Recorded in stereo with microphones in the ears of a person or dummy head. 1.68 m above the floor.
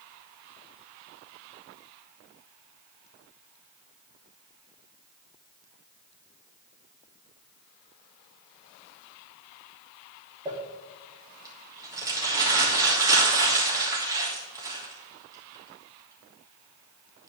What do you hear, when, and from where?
10.4 s crumpling: 15° right (ahead or behind), 2.5 m